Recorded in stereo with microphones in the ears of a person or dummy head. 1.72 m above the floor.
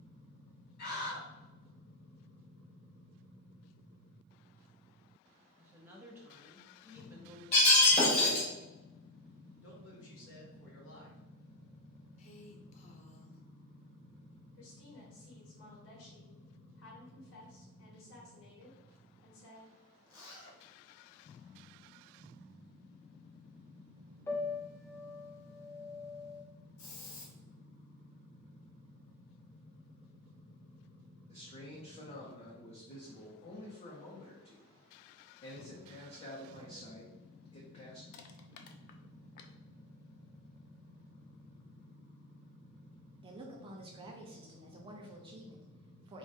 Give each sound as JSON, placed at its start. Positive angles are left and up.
{"t": 0.8, "sound": "a scream", "side_deg": 60, "distance_m": 1.1}
{"t": 5.6, "sound": "a woman speaking", "side_deg": -10, "distance_m": 1.1}
{"t": 7.5, "sound": "breaking glass", "side_deg": 45, "distance_m": 1.9}
{"t": 9.6, "sound": "a man speaking", "side_deg": 80, "distance_m": 1.7}
{"t": 12.2, "sound": "a woman speaking", "side_deg": 40, "distance_m": 1.0}
{"t": 14.6, "sound": "a woman speaking", "side_deg": 85, "distance_m": 2.0}
{"t": 20.1, "sound": "a zipper", "side_deg": 75, "distance_m": 0.9}
{"t": 24.3, "sound": "a piano", "side_deg": 15, "distance_m": 0.7}
{"t": 26.8, "sound": "a hiss", "side_deg": 80, "distance_m": 1.4}
{"t": 31.3, "sound": "a man speaking", "side_deg": 35, "distance_m": 0.9}
{"t": 38.1, "sound": "crushing", "side_deg": 55, "distance_m": 0.5}
{"t": 43.2, "sound": "a woman speaking", "side_deg": -25, "distance_m": 0.6}